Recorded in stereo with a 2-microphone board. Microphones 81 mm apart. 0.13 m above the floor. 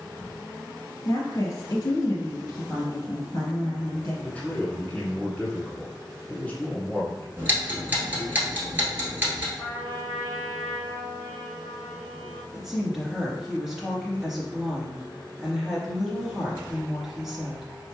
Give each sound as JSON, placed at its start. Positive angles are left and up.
{"t": 1.1, "sound": "a woman speaking", "side_deg": 45, "distance_m": 2.0}
{"t": 4.2, "sound": "a man speaking", "side_deg": 20, "distance_m": 1.5}
{"t": 7.4, "sound": "ticking", "side_deg": -25, "distance_m": 1.6}
{"t": 9.6, "sound": "a trumpet", "side_deg": 25, "distance_m": 1.7}
{"t": 12.5, "sound": "a woman speaking", "side_deg": -5, "distance_m": 1.9}